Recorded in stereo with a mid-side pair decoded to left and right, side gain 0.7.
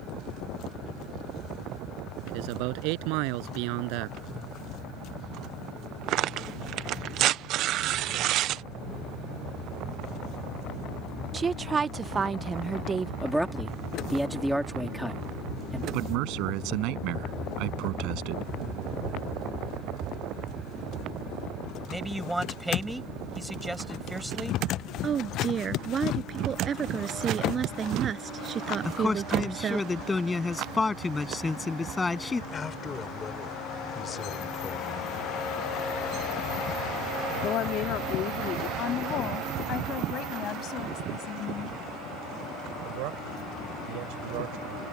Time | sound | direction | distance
2.2 | a man speaking | 70° right | ?
6.1 | tearing paper | 55° right | ?
11.3 | a woman speaking | 25° right | ?
13.2 | a man speaking | straight ahead | ?
15.9 | a man speaking | 65° right | ?
21.9 | a man speaking | 5° right | ?
25.0 | a woman speaking | 35° right | ?
28.9 | a man speaking | 15° left | ?
32.5 | a man speaking | 30° left | ?
37.4 | a woman speaking | 55° left | ?
38.8 | a woman speaking | 50° left | ?
42.8 | a man speaking | 70° right | ?